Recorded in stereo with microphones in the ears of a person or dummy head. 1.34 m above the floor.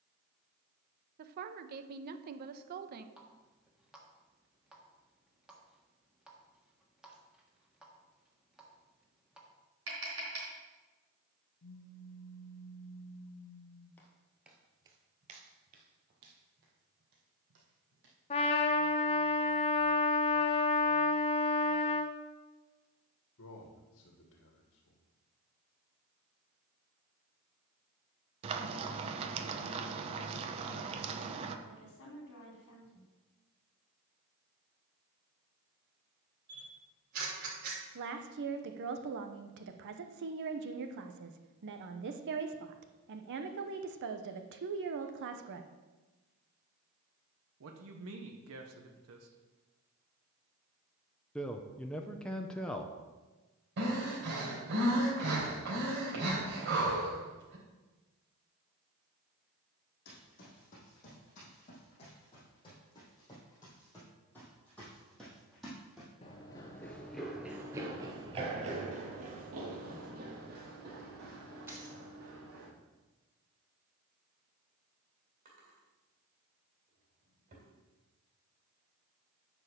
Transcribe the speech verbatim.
The farmer gave me nothing but a scolding. Let summer dry the fountain. Last year, the girls belonging to the present senior and junior classes met on this very spot and amicably disposed of a two-year-old class grudge. What do you mean, Gerstebintest? Still, you never can tell.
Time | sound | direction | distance
1.2 | a woman speaking | 50° right (ahead or behind) | 0.8 m
3.2 | a running tap | 5° right (ahead or behind) | 1.5 m
9.9 | tapping | 70° right (ahead or behind) | 3.5 m
11.6 | a pop | 60° left (ahead or behind) | 0.6 m
14.0 | footsteps | 10° left (ahead or behind) | 1.5 m
18.3 | a trumpet | 25° left (ahead or behind) | 0.5 m
23.4 | a man speaking | 65° left (ahead or behind) | 1.7 m
28.4 | frying | 30° right (ahead or behind) | 0.9 m
31.7 | a woman speaking | 70° left (ahead or behind) | 3.5 m
36.5 | a camera shutter | 45° right (ahead or behind) | 3 m
38.0 | a woman speaking | 55° right (ahead or behind) | 1.0 m
47.6 | a man speaking | 65° right (ahead or behind) | 1.2 m
51.4 | a man speaking | 5° left (ahead or behind) | 0.6 m
53.8 | breathing | 60° right (ahead or behind) | 3.5 m
60.0 | running footsteps | 45° left (ahead or behind) | 4 m
66.2 | running footsteps | 30° left (ahead or behind) | 1.5 m
71.7 | a dropped coin | 15° right (ahead or behind) | 2.5 m
75.5 | a drawer | 40° right (ahead or behind) | 2.5 m